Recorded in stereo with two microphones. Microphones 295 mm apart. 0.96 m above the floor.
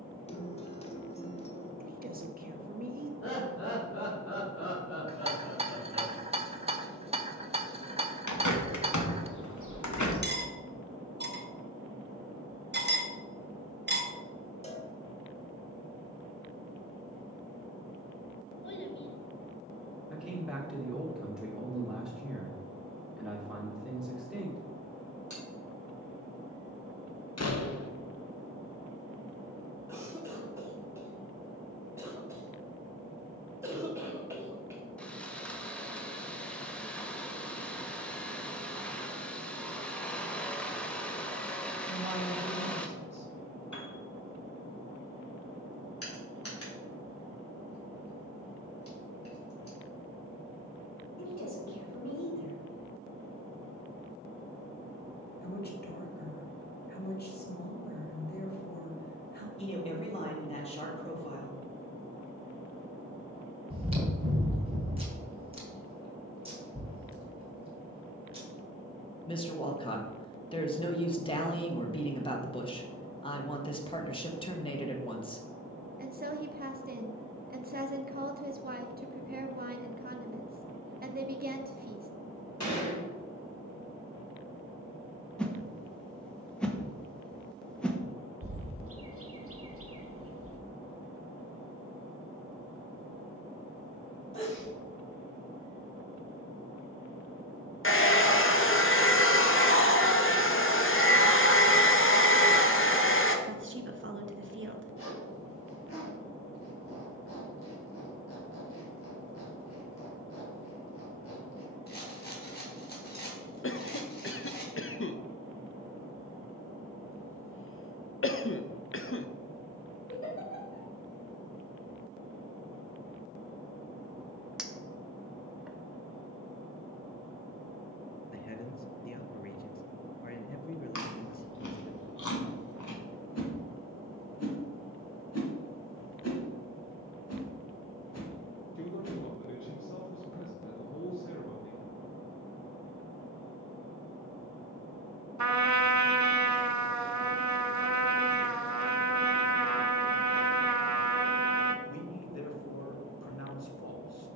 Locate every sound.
0.3 s a guitar: 20° left (ahead or behind), 0.8 m
1.8 s a woman speaking: 30° right (ahead or behind), 0.8 m
3.2 s laughter: 45° left (ahead or behind), 2.5 m
5.1 s a rattle: 20° right (ahead or behind), 0.6 m
8.3 s a bird: 75° left (ahead or behind), 1.0 m
10.2 s cutlery clinking: 35° right (ahead or behind), 0.8 m
14.6 s a cowbell: 20° left (ahead or behind), 0.7 m
18.6 s a child speaking: 40° left (ahead or behind), 0.9 m
20.1 s a man speaking: 5° right (ahead or behind), 2 m
25.3 s a bell: 70° left (ahead or behind), 3.5 m
27.4 s a door slam: 55° left (ahead or behind), 0.7 m
29.9 s a cough: 10° right (ahead or behind), 2.0 m
35.0 s sawing: 5° left (ahead or behind), 0.7 m
41.9 s a woman speaking: 60° left (ahead or behind), 1.4 m
43.7 s a piano: 75° left (ahead or behind), 1.5 m
46.0 s crushing: 50° left (ahead or behind), 3 m
51.2 s a woman speaking: 60° left (ahead or behind), 3 m
55.4 s a woman speaking: 35° left (ahead or behind), 1.6 m
59.6 s a man speaking: 20° left (ahead or behind), 2 m
63.7 s chewing: 20° right (ahead or behind), 2.0 m
69.3 s a woman speaking: 15° left (ahead or behind), 0.8 m
76.0 s a woman speaking: 30° right (ahead or behind), 0.7 m
82.6 s a gunshot: 65° left (ahead or behind), 3 m
85.4 s a whoosh: 5° left (ahead or behind), 0.8 m
88.4 s a bird: 50° right (ahead or behind), 0.7 m
94.3 s a sneeze: 40° left (ahead or behind), 2.5 m
97.8 s a hair dryer: 45° left (ahead or behind), 0.7 m
103.5 s a woman speaking: 40° right (ahead or behind), 0.7 m
105.0 s a zipper: 45° left (ahead or behind), 3 m
111.9 s a rattle: 30° left (ahead or behind), 2 m
113.6 s a cough: 45° left (ahead or behind), 0.5 m
120.1 s a giggle: 50° left (ahead or behind), 3 m
124.6 s a clink: centre (ahead or behind), 0.6 m
128.3 s a man speaking: 30° left (ahead or behind), 0.5 m
130.9 s chewing: 80° left, 1.2 m
132.3 s a whoosh: 55° left (ahead or behind), 1.4 m
138.8 s a man speaking: 45° left (ahead or behind), 0.7 m
145.4 s a trumpet: 70° right (ahead or behind), 0.7 m
151.8 s a man speaking: 60° left (ahead or behind), 1.1 m